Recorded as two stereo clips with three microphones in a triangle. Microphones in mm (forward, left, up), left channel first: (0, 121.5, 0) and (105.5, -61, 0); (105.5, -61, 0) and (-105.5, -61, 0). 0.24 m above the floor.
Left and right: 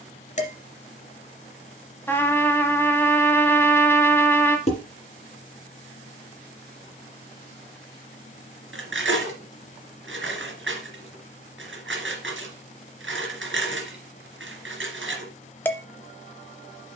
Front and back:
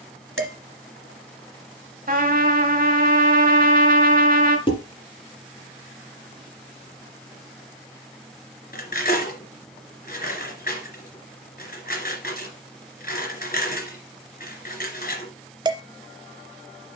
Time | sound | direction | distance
0.4 | dishes clattering | 175° left | 2 m
2.1 | a trumpet | 165° right | 1.1 m
4.7 | dishes clattering | 65° left | 2.5 m
8.7 | cutlery clinking | 45° right | 2.5 m
15.7 | dishes clattering | straight behind | 0.8 m